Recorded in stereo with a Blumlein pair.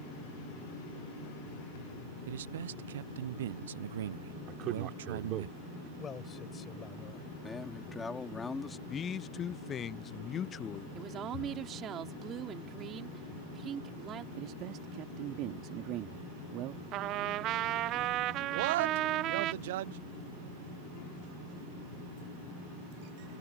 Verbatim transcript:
It is best kept in bins in the granary. I could well not carry a boat. Well said, Sir Lanor. Man who traveled round the... These two things mutually... It was all made of shells, blue and green, pink and lilac. It is best kept in bins in the granary. Well... What? yelled the judge.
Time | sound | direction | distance
2.3 | a man speaking | 60° right | ?
4.5 | a man speaking | 35° right | ?
6.0 | a man speaking | 20° left | ?
7.4 | a man speaking | 15° left | ?
8.9 | a man speaking | 25° left | ?
10.9 | a woman speaking | 30° right | ?
14.4 | a man speaking | 35° right | ?
16.9 | a trumpet | 35° right | ?
18.5 | a man speaking | 55° right | ?